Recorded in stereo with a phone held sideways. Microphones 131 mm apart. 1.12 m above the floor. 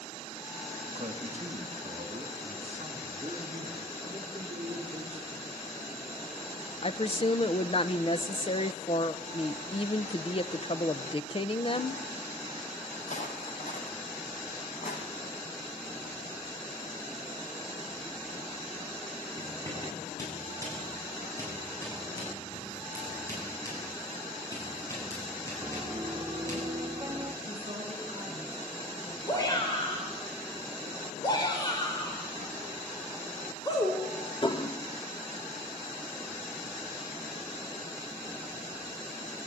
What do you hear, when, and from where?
0.9 s a man speaking: 65° right (ahead or behind), 2.0 m; by 5.5 s 50° right (ahead or behind), 5 m
6.8 s a woman speaking: 45° left (ahead or behind), 0.8 m
13.0 s footsteps: 60° left (ahead or behind), 3 m
19.4 s writing: 25° left (ahead or behind), 9 m
25.6 s a piano: 35° right (ahead or behind), 0.9 m
27.4 s a woman speaking: 45° right (ahead or behind), 6.5 m
29.3 s a shout: 30° left (ahead or behind), 3.5 m
34.4 s dishes clattering: 40° left (ahead or behind), 1.4 m